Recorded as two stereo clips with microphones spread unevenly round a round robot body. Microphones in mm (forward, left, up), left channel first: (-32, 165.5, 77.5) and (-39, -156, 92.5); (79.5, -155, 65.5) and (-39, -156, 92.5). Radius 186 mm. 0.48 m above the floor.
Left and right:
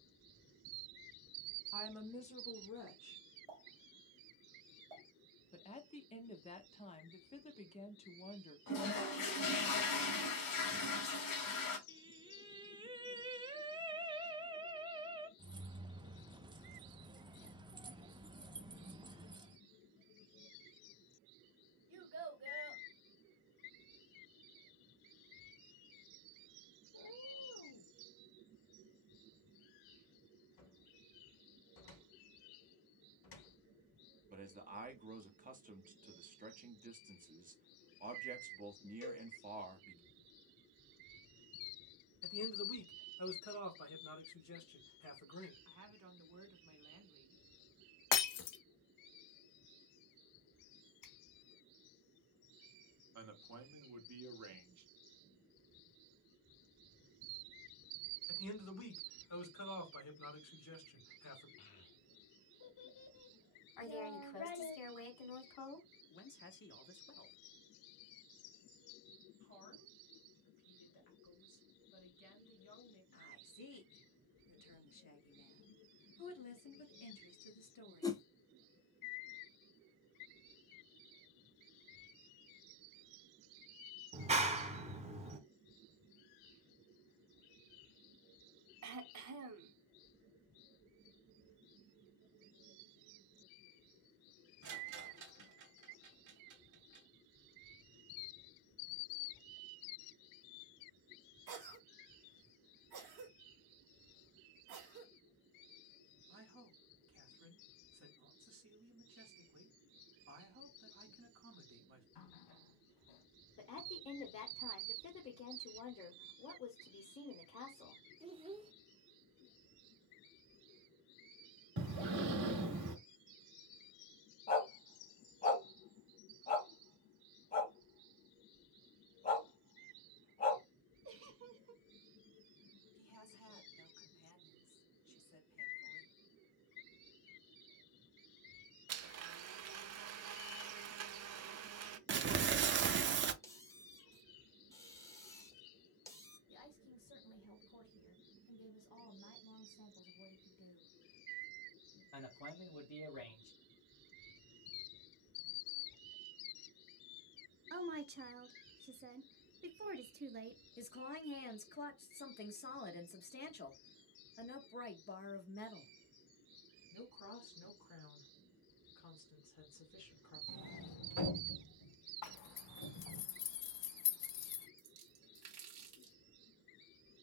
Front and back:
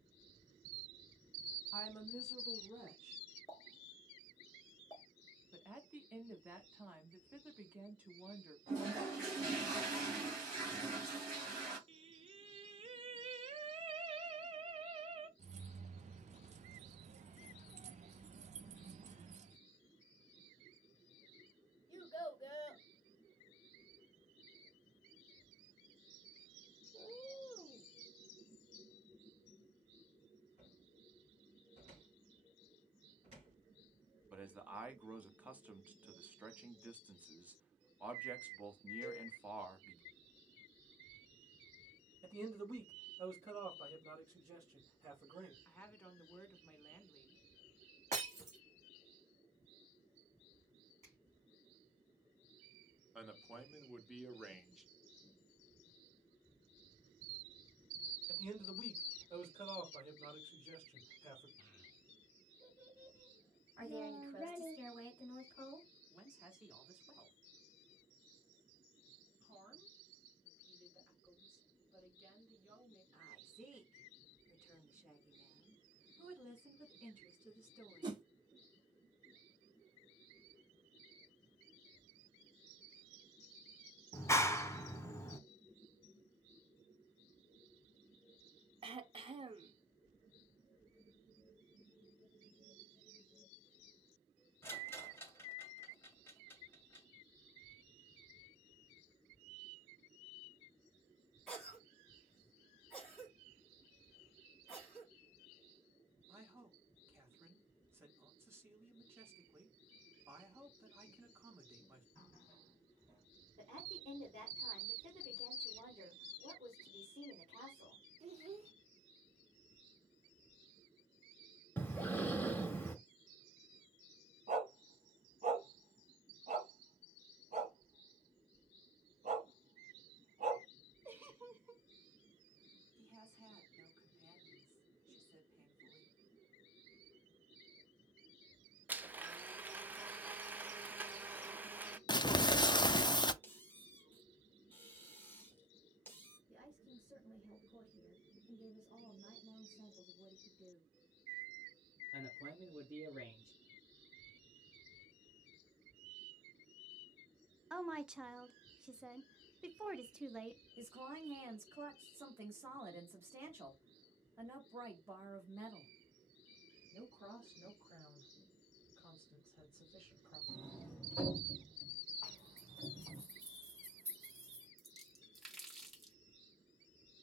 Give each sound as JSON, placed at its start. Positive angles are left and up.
{"t": 1.7, "sound": "a woman speaking", "azimuth_deg": -20, "distance_m": 1.2}
{"t": 3.5, "sound": "a pop", "azimuth_deg": -65, "distance_m": 1.3}
{"t": 5.5, "sound": "a woman speaking", "azimuth_deg": 90, "distance_m": 0.8}
{"t": 8.7, "sound": "a toilet flushing", "azimuth_deg": 110, "distance_m": 2.0}
{"t": 11.9, "sound": "singing", "azimuth_deg": -165, "distance_m": 0.6}
{"t": 15.4, "sound": "keys jangling", "azimuth_deg": -170, "distance_m": 0.6}
{"t": 21.9, "sound": "a child speaking", "azimuth_deg": -50, "distance_m": 1.3}
{"t": 26.9, "sound": "a cat meowing", "azimuth_deg": 100, "distance_m": 3.5}
{"t": 30.6, "sound": "a cupboard door", "azimuth_deg": 125, "distance_m": 3.0}
{"t": 34.3, "sound": "a man speaking", "azimuth_deg": -85, "distance_m": 1.1}
{"t": 39.0, "sound": "a cowbell", "azimuth_deg": 110, "distance_m": 1.9}
{"t": 42.2, "sound": "a man speaking", "azimuth_deg": 110, "distance_m": 3.0}
{"t": 45.6, "sound": "a woman speaking", "azimuth_deg": -65, "distance_m": 1.4}
{"t": 48.1, "sound": "breaking glass", "azimuth_deg": 120, "distance_m": 0.8}
{"t": 51.0, "sound": "a finger snap", "azimuth_deg": 105, "distance_m": 3.0}
{"t": 53.1, "sound": "a man speaking", "azimuth_deg": -80, "distance_m": 1.1}
{"t": 58.3, "sound": "a man speaking", "azimuth_deg": 125, "distance_m": 3.5}
{"t": 61.6, "sound": "a child speaking", "azimuth_deg": 110, "distance_m": 2.0}
{"t": 63.8, "sound": "a woman speaking", "azimuth_deg": 100, "distance_m": 2.5}
{"t": 66.1, "sound": "a man speaking", "azimuth_deg": 85, "distance_m": 0.8}
{"t": 69.4, "sound": "a woman speaking", "azimuth_deg": 95, "distance_m": 3.0}
{"t": 73.1, "sound": "a woman speaking", "azimuth_deg": 95, "distance_m": 3.0}
{"t": 78.0, "sound": "a whoosh", "azimuth_deg": 150, "distance_m": 1.0}
{"t": 84.1, "sound": "a clap", "azimuth_deg": -30, "distance_m": 0.9}
{"t": 88.8, "sound": "throat clearing", "azimuth_deg": -125, "distance_m": 0.9}
{"t": 94.6, "sound": "a rattle", "azimuth_deg": -65, "distance_m": 1.7}
{"t": 101.5, "sound": "a cough", "azimuth_deg": -75, "distance_m": 1.7}
{"t": 106.3, "sound": "a man speaking", "azimuth_deg": -100, "distance_m": 1.3}
{"t": 112.2, "sound": "a running tap", "azimuth_deg": 100, "distance_m": 2.5}
{"t": 113.6, "sound": "a woman speaking", "azimuth_deg": 125, "distance_m": 2.0}
{"t": 118.2, "sound": "a child speaking", "azimuth_deg": -160, "distance_m": 1.0}
{"t": 121.8, "sound": "breathing", "azimuth_deg": -70, "distance_m": 1.4}
{"t": 124.5, "sound": "a dog barking", "azimuth_deg": 155, "distance_m": 1.3}
{"t": 131.1, "sound": "a giggle", "azimuth_deg": -95, "distance_m": 0.9}
{"t": 132.9, "sound": "a woman speaking", "azimuth_deg": 105, "distance_m": 2.5}
{"t": 138.9, "sound": "a blender", "azimuth_deg": -90, "distance_m": 0.6}
{"t": 142.1, "sound": "crumpling", "azimuth_deg": -40, "distance_m": 0.5}
{"t": 143.4, "sound": "a squeak", "azimuth_deg": 20, "distance_m": 0.8}
{"t": 146.5, "sound": "a woman speaking", "azimuth_deg": 90, "distance_m": 2.5}
{"t": 152.1, "sound": "a man speaking", "azimuth_deg": 110, "distance_m": 2.5}
{"t": 157.7, "sound": "a woman speaking", "azimuth_deg": -75, "distance_m": 0.7}
{"t": 160.8, "sound": "a woman speaking", "azimuth_deg": 105, "distance_m": 1.0}
{"t": 166.9, "sound": "a woman speaking", "azimuth_deg": 130, "distance_m": 2.5}
{"t": 170.5, "sound": "a sliding door", "azimuth_deg": 115, "distance_m": 2.5}
{"t": 172.2, "sound": "a zipper", "azimuth_deg": 100, "distance_m": 0.6}
{"t": 174.8, "sound": "a splash", "azimuth_deg": -85, "distance_m": 1.0}